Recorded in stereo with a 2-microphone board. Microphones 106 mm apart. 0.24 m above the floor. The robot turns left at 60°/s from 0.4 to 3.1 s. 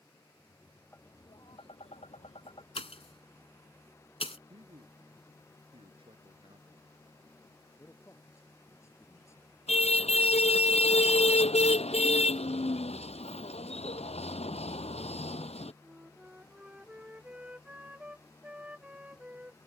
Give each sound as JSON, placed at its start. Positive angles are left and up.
{"t": 0.9, "sound": "tapping", "azimuth_deg": 160}
{"t": 2.8, "sound": "a pop", "side_deg": 65}
{"t": 4.5, "sound": "a man speaking", "side_deg": -55}
{"t": 7.8, "sound": "a man speaking", "side_deg": 25}
{"t": 9.7, "sound": "a car horn", "side_deg": 80}
{"t": 15.8, "sound": "a flute", "side_deg": -10}